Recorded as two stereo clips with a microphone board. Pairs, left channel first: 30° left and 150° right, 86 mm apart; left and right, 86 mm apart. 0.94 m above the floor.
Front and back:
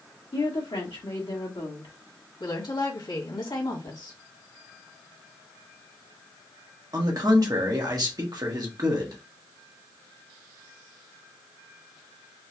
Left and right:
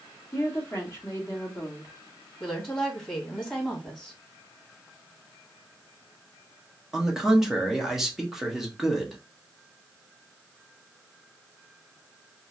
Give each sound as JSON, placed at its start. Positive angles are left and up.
{"t": 0.3, "sound": "a woman speaking", "azimuth_deg": 35, "distance_m": 1.6}
{"t": 2.4, "sound": "a woman speaking", "azimuth_deg": 5, "distance_m": 1.8}
{"t": 6.9, "sound": "a man speaking", "azimuth_deg": -175, "distance_m": 1.2}